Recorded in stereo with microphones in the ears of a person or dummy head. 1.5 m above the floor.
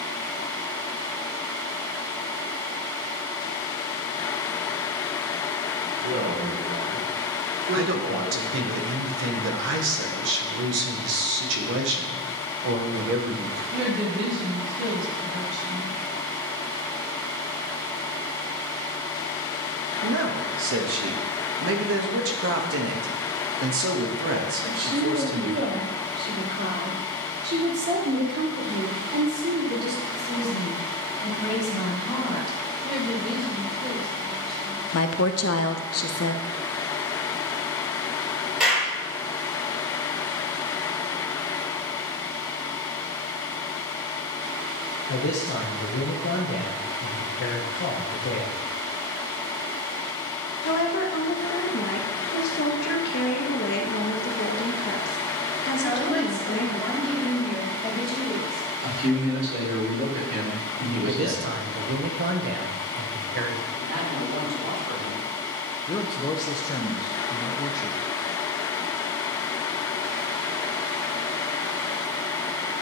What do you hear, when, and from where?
6.0 s a man speaking: 75° right (ahead or behind), 3 m
7.7 s a man speaking: 70° right (ahead or behind), 0.9 m
13.7 s a woman speaking: 75° right (ahead or behind), 3 m
20.0 s a man speaking: 65° right (ahead or behind), 0.9 m
24.6 s a woman speaking: 60° right (ahead or behind), 3 m
30.1 s a woman speaking: 30° left (ahead or behind), 3 m
32.8 s a woman speaking: 45° right (ahead or behind), 2 m
34.9 s a woman speaking: 75° left (ahead or behind), 0.5 m
38.6 s a clap: 5° right (ahead or behind), 2.5 m
45.1 s a man speaking: 60° left (ahead or behind), 0.7 m
50.6 s a woman speaking: 55° left (ahead or behind), 1.0 m
55.8 s a woman speaking: 5° left (ahead or behind), 3 m
58.8 s a man speaking: 65° right (ahead or behind), 3 m
61.0 s a man speaking: 55° right (ahead or behind), 0.7 m
63.7 s a woman speaking: 75° right (ahead or behind), 3.5 m
65.9 s a man speaking: 20° left (ahead or behind), 0.6 m